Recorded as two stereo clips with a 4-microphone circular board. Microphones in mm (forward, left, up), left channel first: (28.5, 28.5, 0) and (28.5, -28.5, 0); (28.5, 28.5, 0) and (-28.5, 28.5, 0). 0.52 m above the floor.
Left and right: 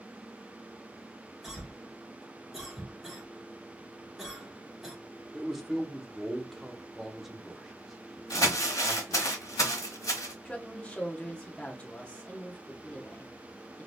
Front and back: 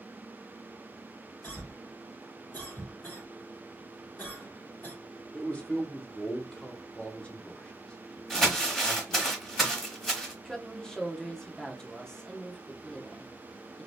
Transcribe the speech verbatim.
It was filled with gold-topped bottles and brushes. Shrugging his shoulders, he bowed to us and moved quickly away.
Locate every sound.
1.4 s a cough: 15° right, 1.4 m
5.3 s a man speaking: 10° right, 0.7 m
8.3 s crumpling: 85° left, 1.1 m
10.4 s a woman speaking: 60° left, 0.6 m